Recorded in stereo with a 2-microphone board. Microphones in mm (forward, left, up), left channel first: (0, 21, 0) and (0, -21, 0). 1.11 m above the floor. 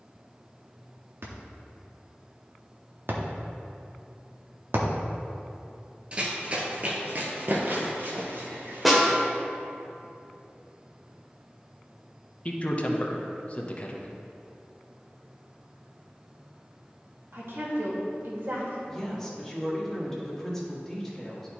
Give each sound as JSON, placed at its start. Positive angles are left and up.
{"t": 1.2, "sound": "a thud", "side_deg": -70, "distance_m": 0.9}
{"t": 6.1, "sound": "running footsteps", "side_deg": -25, "distance_m": 1.3}
{"t": 8.8, "sound": "a snare drum", "side_deg": 0, "distance_m": 1.1}
{"t": 12.4, "sound": "a man speaking", "side_deg": 30, "distance_m": 0.7}
{"t": 17.3, "sound": "a woman speaking", "side_deg": -75, "distance_m": 2.0}
{"t": 18.9, "sound": "a woman speaking", "side_deg": 10, "distance_m": 1.5}